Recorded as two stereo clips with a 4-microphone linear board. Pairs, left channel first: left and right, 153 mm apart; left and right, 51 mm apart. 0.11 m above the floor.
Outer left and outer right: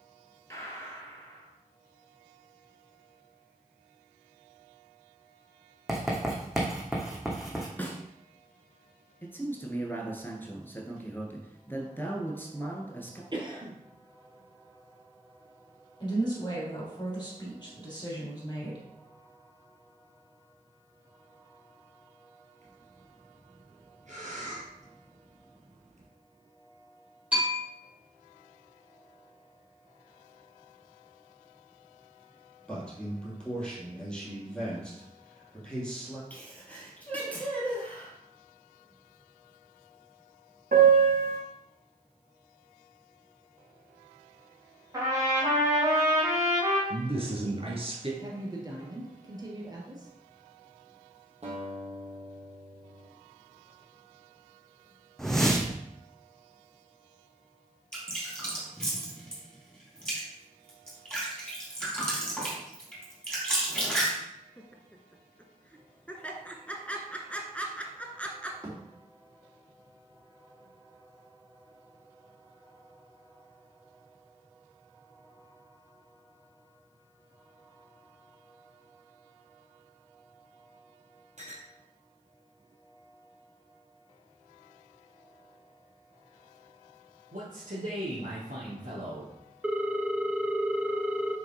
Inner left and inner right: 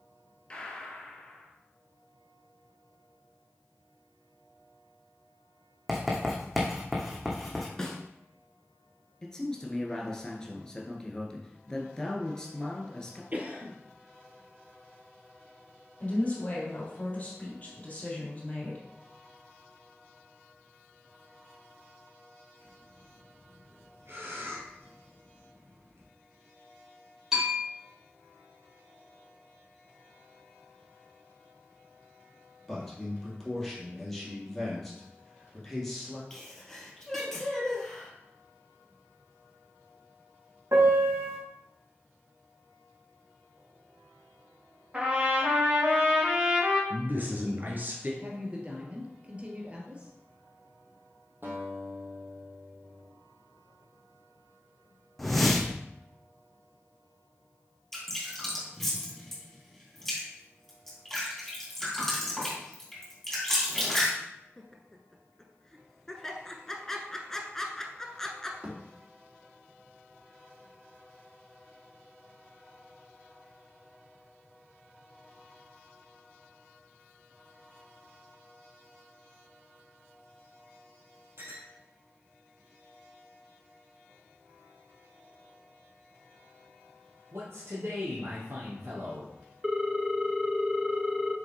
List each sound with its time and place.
0.5 s a gunshot: 20° left (ahead or behind), 1.6 m
5.9 s writing: centre (ahead or behind), 2 m
7.8 s a snare drum: 10° left (ahead or behind), 1.4 m
9.2 s a man speaking: 15° left (ahead or behind), 1.6 m
13.3 s a cough: 35° right (ahead or behind), 2 m
16.0 s a woman speaking: 30° left (ahead or behind), 3.5 m
22.6 s breathing: 55° right (ahead or behind), 2 m
27.3 s a bell: 10° right (ahead or behind), 3.5 m
32.7 s a man speaking: 5° left (ahead or behind), 3 m
36.3 s a sneeze: 10° left (ahead or behind), 2.5 m
40.7 s a piano: 80° right, 2.5 m
44.9 s a trumpet: 25° right (ahead or behind), 2.5 m
46.9 s a man speaking: 40° right (ahead or behind), 2 m
48.2 s a woman speaking: 25° right (ahead or behind), 2 m
51.4 s a guitar: 50° right (ahead or behind), 2.5 m
55.2 s a whoosh: 5° left (ahead or behind), 0.9 m
57.9 s dripping: 5° left (ahead or behind), 3 m
64.6 s laughter: 10° left (ahead or behind), 1.1 m
68.6 s a thud: 25° right (ahead or behind), 3.5 m
81.4 s a clink: 55° right (ahead or behind), 2.5 m
87.3 s a man speaking: 60° right (ahead or behind), 2.5 m
89.6 s a ringtone: 5° right (ahead or behind), 0.5 m